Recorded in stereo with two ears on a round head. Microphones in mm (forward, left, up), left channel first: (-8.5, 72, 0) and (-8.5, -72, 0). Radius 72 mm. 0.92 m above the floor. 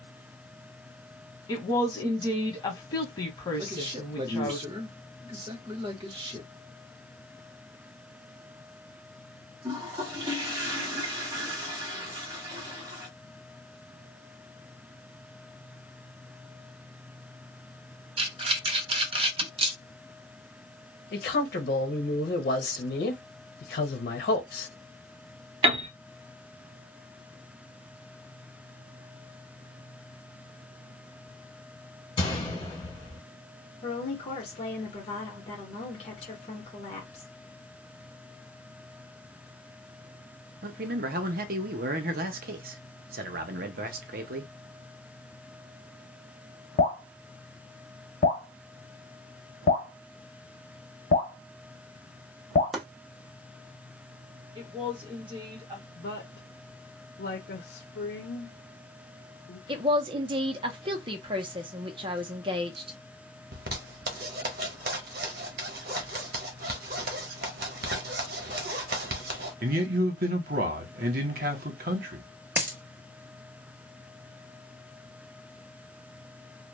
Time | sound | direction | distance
1.5 | a woman speaking | 25° left (ahead or behind) | 1.0 m
3.6 | a man speaking | 30° right (ahead or behind) | 1.0 m
9.6 | a toilet flushing | 30° right (ahead or behind) | 0.9 m
18.2 | breathing | 35° right (ahead or behind) | 0.7 m
21.1 | a man speaking | 60° left (ahead or behind) | 0.9 m
25.6 | a piano | 35° right (ahead or behind) | 0.5 m
32.2 | a gunshot | 30° left (ahead or behind) | 1.5 m
33.8 | a woman speaking | 40° left (ahead or behind) | 1.0 m
40.6 | a man speaking | 60° right (ahead or behind) | 0.6 m
46.8 | dripping | 45° left (ahead or behind) | 1.0 m
52.7 | chopping | centre (ahead or behind) | 0.8 m
54.5 | a woman speaking | 30° right (ahead or behind) | 1.3 m
56.0 | a woman speaking | 70° left (ahead or behind) | 0.8 m
59.7 | a woman speaking | 30° right (ahead or behind) | 0.6 m
63.5 | a zipper | 60° right (ahead or behind) | 0.8 m
69.6 | a man speaking | 60° right (ahead or behind) | 0.9 m
72.6 | a dropped coin | 15° right (ahead or behind) | 0.7 m